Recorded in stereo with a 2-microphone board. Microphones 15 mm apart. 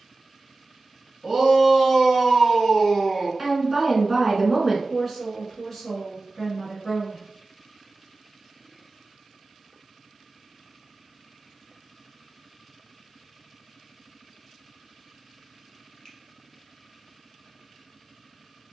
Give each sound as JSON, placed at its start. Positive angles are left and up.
{"t": 1.2, "sound": "a shout", "side_deg": -30, "distance_m": 1.7}
{"t": 3.4, "sound": "a woman speaking", "side_deg": -10, "distance_m": 1.3}
{"t": 4.9, "sound": "a woman speaking", "side_deg": 35, "distance_m": 1.9}
{"t": 16.1, "sound": "a finger snap", "side_deg": 15, "distance_m": 1.0}